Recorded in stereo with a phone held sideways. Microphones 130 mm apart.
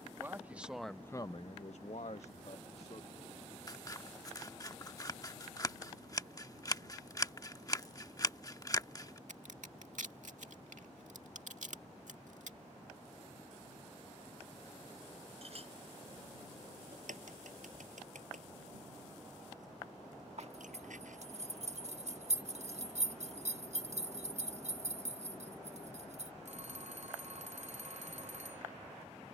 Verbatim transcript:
Blackie saw him coming and was wise enough to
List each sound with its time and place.
0.2 s a man speaking: 20° right (ahead or behind); by 3.6 s 50° left (ahead or behind)
3.7 s scissors: 30° left (ahead or behind)
9.3 s a crack: 75° right (ahead or behind)
15.4 s a clink: 50° right (ahead or behind)
16.9 s a crack: 80° right
20.4 s a zipper: 60° right (ahead or behind)
26.4 s a phone ringing: 65° right (ahead or behind)